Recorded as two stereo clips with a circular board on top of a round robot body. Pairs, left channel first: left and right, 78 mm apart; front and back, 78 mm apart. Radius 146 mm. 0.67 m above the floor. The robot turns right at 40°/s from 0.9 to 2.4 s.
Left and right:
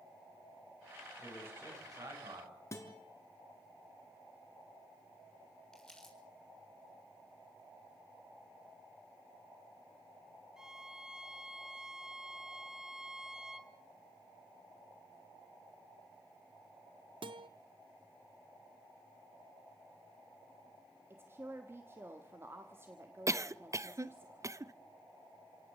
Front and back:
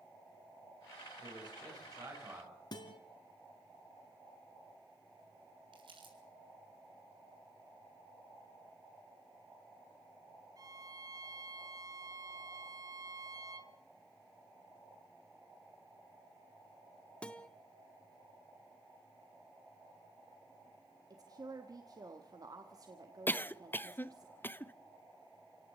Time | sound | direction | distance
1.2 | a man speaking | 165° right | 8.5 m
2.7 | a guitar | 35° left | 3 m
5.7 | crumpling | 170° left | 7 m
10.6 | a violin | 170° right | 1.7 m
17.2 | a guitar | 80° right | 1.0 m
21.1 | a woman speaking | 150° right | 1.9 m
23.3 | a cough | 55° right | 1.0 m